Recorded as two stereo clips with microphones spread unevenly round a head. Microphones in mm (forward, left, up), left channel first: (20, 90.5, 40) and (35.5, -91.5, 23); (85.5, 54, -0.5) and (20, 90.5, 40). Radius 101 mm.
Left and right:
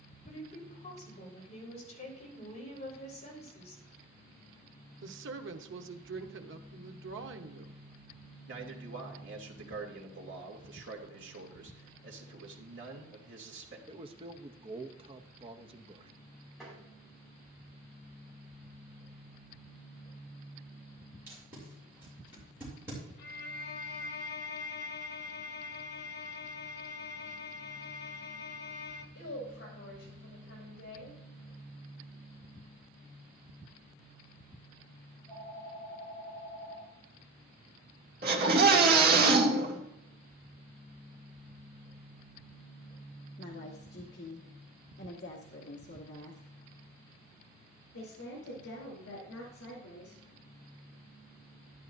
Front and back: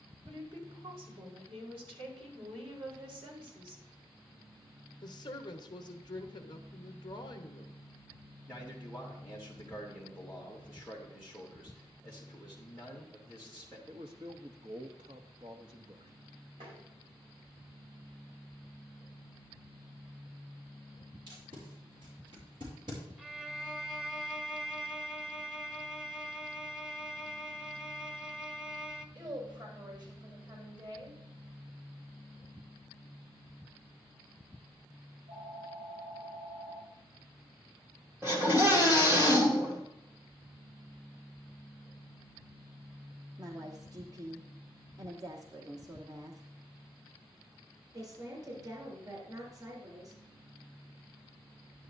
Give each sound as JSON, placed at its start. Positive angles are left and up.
{"t": 0.2, "sound": "a woman speaking", "azimuth_deg": 155, "distance_m": 4.5}
{"t": 5.0, "sound": "a woman speaking", "azimuth_deg": -70, "distance_m": 1.1}
{"t": 8.5, "sound": "a man speaking", "azimuth_deg": -115, "distance_m": 2.5}
{"t": 13.9, "sound": "a man speaking", "azimuth_deg": -145, "distance_m": 0.7}
{"t": 16.6, "sound": "tapping", "azimuth_deg": -175, "distance_m": 6.0}
{"t": 21.3, "sound": "tape being pulled", "azimuth_deg": -165, "distance_m": 5.5}
{"t": 23.2, "sound": "a violin", "azimuth_deg": 95, "distance_m": 1.1}
{"t": 29.1, "sound": "a woman speaking", "azimuth_deg": 130, "distance_m": 6.0}
{"t": 35.1, "sound": "a phone ringing", "azimuth_deg": 165, "distance_m": 6.5}
{"t": 38.2, "sound": "a scream", "azimuth_deg": -130, "distance_m": 2.5}
{"t": 43.4, "sound": "a woman speaking", "azimuth_deg": 135, "distance_m": 1.0}
{"t": 47.9, "sound": "a woman speaking", "azimuth_deg": 105, "distance_m": 3.5}